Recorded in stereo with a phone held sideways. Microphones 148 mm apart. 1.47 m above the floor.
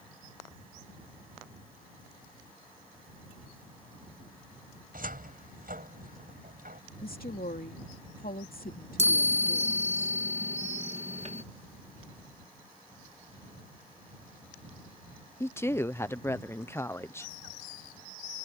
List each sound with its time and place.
4.9 s a cupboard door: 75° right (ahead or behind)
7.0 s a woman speaking: 85° left
9.0 s a chime: 50° right (ahead or behind)
15.4 s a woman speaking: 15° left (ahead or behind)